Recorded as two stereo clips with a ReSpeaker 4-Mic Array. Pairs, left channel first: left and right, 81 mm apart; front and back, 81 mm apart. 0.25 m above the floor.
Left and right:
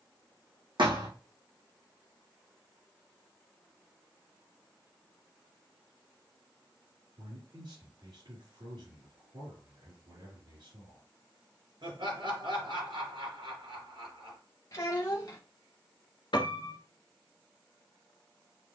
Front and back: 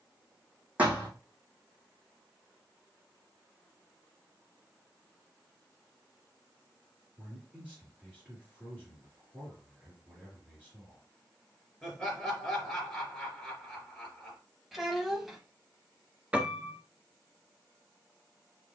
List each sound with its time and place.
0.8 s a thud: 110° right, 3 m
7.2 s a man speaking: 105° right, 4 m
11.8 s laughter: 90° right, 3.5 m
14.7 s a child speaking: 95° left, 0.7 m
16.3 s a piano: 105° left, 0.8 m